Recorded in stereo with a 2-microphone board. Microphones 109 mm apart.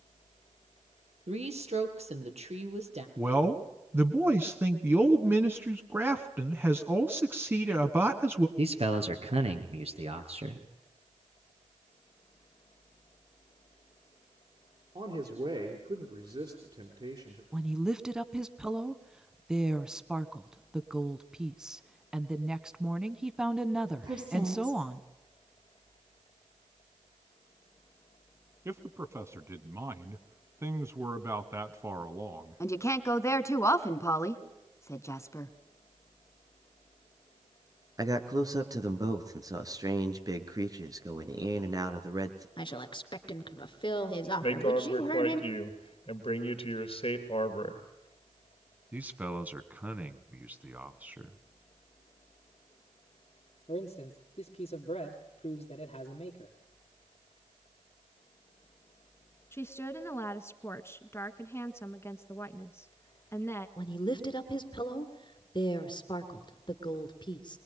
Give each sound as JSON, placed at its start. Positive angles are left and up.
{"t": 1.3, "sound": "a woman speaking", "side_deg": -75, "distance_m": 4.0}
{"t": 3.2, "sound": "a man speaking", "side_deg": -20, "distance_m": 1.3}
{"t": 8.6, "sound": "a man speaking", "side_deg": -65, "distance_m": 2.5}
{"t": 14.9, "sound": "a man speaking", "side_deg": -55, "distance_m": 3.5}
{"t": 17.5, "sound": "a woman speaking", "side_deg": -5, "distance_m": 1.1}
{"t": 24.0, "sound": "a woman speaking", "side_deg": -45, "distance_m": 7.0}
{"t": 28.6, "sound": "a man speaking", "side_deg": -25, "distance_m": 1.3}
{"t": 32.6, "sound": "a woman speaking", "side_deg": 25, "distance_m": 1.5}
{"t": 38.0, "sound": "a man speaking", "side_deg": -35, "distance_m": 2.5}
{"t": 42.6, "sound": "a woman speaking", "side_deg": 50, "distance_m": 2.5}
{"t": 44.4, "sound": "a man speaking", "side_deg": 60, "distance_m": 3.5}
{"t": 48.9, "sound": "a man speaking", "side_deg": -15, "distance_m": 1.4}
{"t": 53.7, "sound": "a man speaking", "side_deg": 65, "distance_m": 3.0}
{"t": 59.5, "sound": "a woman speaking", "side_deg": 25, "distance_m": 1.4}
{"t": 63.8, "sound": "a woman speaking", "side_deg": 45, "distance_m": 2.5}